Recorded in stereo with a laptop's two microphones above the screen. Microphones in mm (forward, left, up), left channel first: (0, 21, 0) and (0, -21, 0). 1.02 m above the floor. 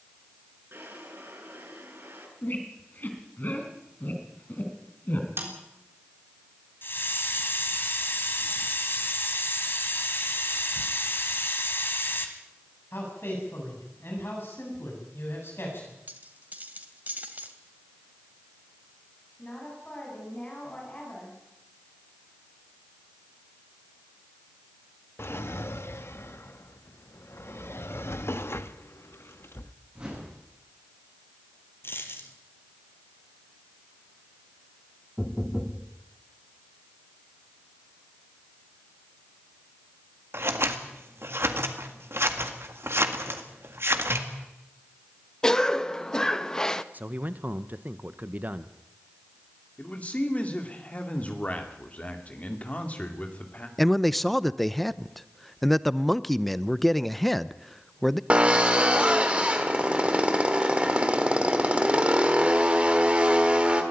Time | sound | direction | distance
0.7 | a drawer | 65° right (ahead or behind) | 8 m
2.4 | a squeak | 50° left (ahead or behind) | 2.5 m
5.4 | a snare drum | 60° right (ahead or behind) | 3.5 m
6.8 | a hiss | 60° left (ahead or behind) | 2 m
12.9 | a man speaking | 65° left (ahead or behind) | 8 m
16.1 | a dropped coin | 45° right (ahead or behind) | 2.5 m
19.4 | a woman speaking | 35° left (ahead or behind) | 7.5 m
25.2 | a drawer | 80° left | 0.9 m
29.9 | a whoosh | 20° right (ahead or behind) | 10 m
31.8 | a dropped coin | 60° left (ahead or behind) | 2.5 m
35.2 | knocking | 15° left (ahead or behind) | 2.5 m
40.3 | scissors | 70° right (ahead or behind) | 1.8 m
45.4 | a cough | 15° left (ahead or behind) | 1.2 m
46.9 | a man speaking | 40° right (ahead or behind) | 0.8 m
49.8 | a man speaking | 35° left (ahead or behind) | 2.5 m
53.8 | a man speaking | 5° left (ahead or behind) | 0.6 m
58.3 | a drill | 25° right (ahead or behind) | 1.7 m